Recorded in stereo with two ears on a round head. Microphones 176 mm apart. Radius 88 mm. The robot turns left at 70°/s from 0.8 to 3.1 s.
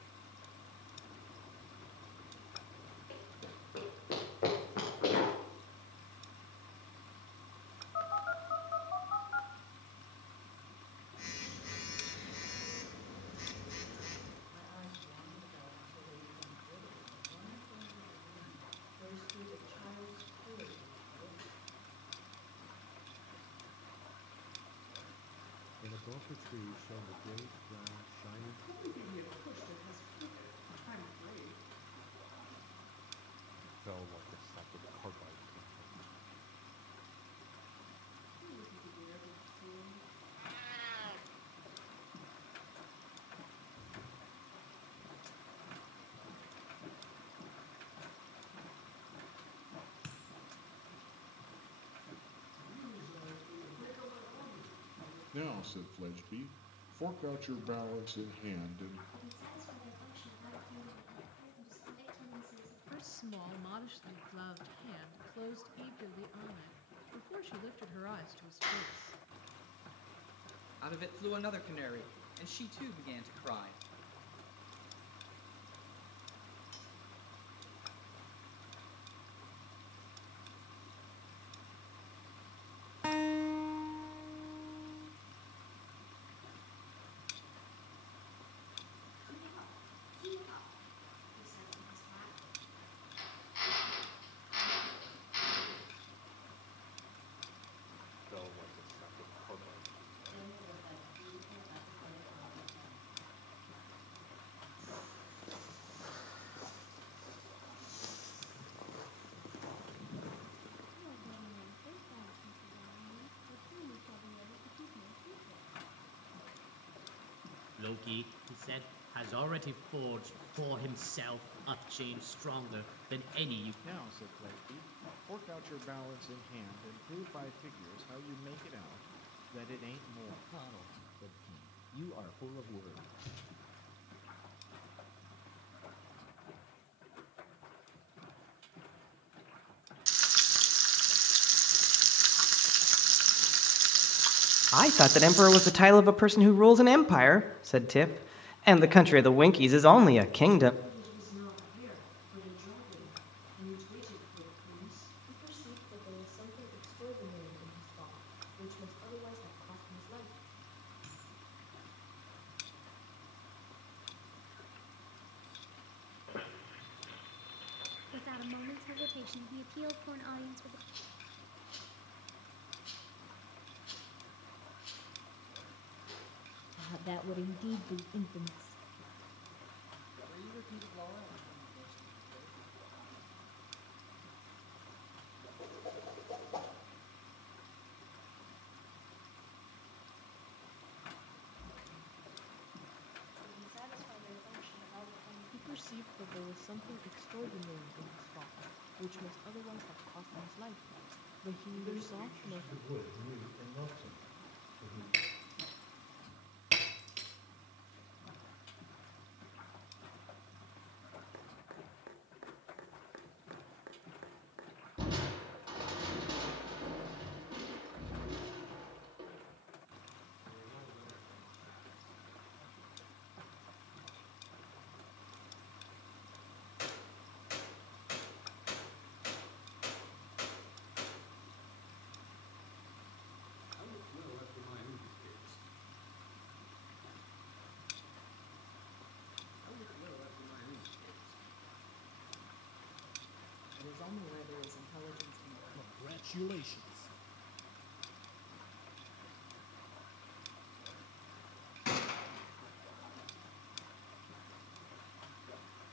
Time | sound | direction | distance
3.1 | running footsteps | 50° left (ahead or behind) | 6.5 m
8.0 | a phone buzzing | 65° left (ahead or behind) | 2 m
14.5 | a woman speaking | centre (ahead or behind) | 5.5 m
21.4 | a snare drum | 75° left (ahead or behind) | 4.5 m
25.8 | a man speaking | 15° left (ahead or behind) | 0.9 m
28.7 | a woman speaking | 70° left (ahead or behind) | 2.5 m
33.6 | a man speaking | 20° right (ahead or behind) | 0.7 m
38.4 | a woman speaking | 70° left (ahead or behind) | 2.5 m
40.4 | a cat meowing | 45° right (ahead or behind) | 0.6 m
43.8 | a thud | 55° left (ahead or behind) | 6 m
50.0 | a dropped coin | 5° left (ahead or behind) | 1.8 m
52.6 | a man speaking | 40° left (ahead or behind) | 8.5 m
55.3 | a man speaking | 35° right (ahead or behind) | 1.2 m
59.1 | a woman speaking | 45° left (ahead or behind) | 9 m
62.9 | a woman speaking | 75° left (ahead or behind) | 0.8 m
68.6 | a clap | 35° left (ahead or behind) | 1.9 m
70.8 | a man speaking | 50° left (ahead or behind) | 1.4 m
76.7 | cutlery clinking | 15° left (ahead or behind) | 3 m
83.0 | a guitar | 10° right (ahead or behind) | 0.8 m
89.2 | a woman speaking | 70° left (ahead or behind) | 6 m
93.2 | a drill | 50° left (ahead or behind) | 3.5 m
98.0 | a man speaking | 20° left (ahead or behind) | 2.5 m
100.3 | a woman speaking | 40° right (ahead or behind) | 3 m
104.8 | footsteps | 15° right (ahead or behind) | 2.0 m
111.0 | a woman speaking | 35° left (ahead or behind) | 1.6 m
117.8 | a man speaking | 70° right (ahead or behind) | 0.8 m
123.8 | a man speaking | 5° right (ahead or behind) | 0.8 m
130.5 | a man speaking | 20° left (ahead or behind) | 0.8 m
133.2 | tearing paper | 65° left (ahead or behind) | 2.5 m
140.1 | frying | 70° right (ahead or behind) | 0.6 m
144.7 | a man speaking | centre (ahead or behind) | 0.7 m
150.8 | a woman speaking | 80° left | 9.5 m
155.3 | a woman speaking | 20° left (ahead or behind) | 4.5 m
161.0 | a dropped coin | 25° right (ahead or behind) | 3 m
166.3 | a squeak | 75° left (ahead or behind) | 1.6 m
168.1 | a woman speaking | 60° right (ahead or behind) | 0.6 m
170.9 | a rattle | 30° left (ahead or behind) | 5 m
176.8 | a woman speaking | 35° left (ahead or behind) | 0.7 m
180.3 | a man speaking | 25° left (ahead or behind) | 1.9 m
185.6 | a whoosh | 25° left (ahead or behind) | 2.5 m
191.6 | a splash | 5° right (ahead or behind) | 2 m
193.4 | a woman speaking | 10° right (ahead or behind) | 3 m
195.5 | a woman speaking | centre (ahead or behind) | 0.7 m
201.7 | a man speaking | 30° right (ahead or behind) | 3.5 m
205.1 | breaking glass | 40° right (ahead or behind) | 1.9 m
211.3 | dripping | 65° right (ahead or behind) | 0.9 m
215.0 | crushing | 25° right (ahead or behind) | 2.5 m
220.4 | a man speaking | 80° left | 7.5 m
226.8 | a gunshot | 50° left (ahead or behind) | 2.5 m
233.8 | a man speaking | 35° left (ahead or behind) | 3.5 m
239.6 | a man speaking | 70° left (ahead or behind) | 1.9 m
243.8 | a woman speaking | 30° left (ahead or behind) | 1.2 m
245.7 | a man speaking | 45° left (ahead or behind) | 0.6 m
251.8 | a gunshot | 50° left (ahead or behind) | 1.6 m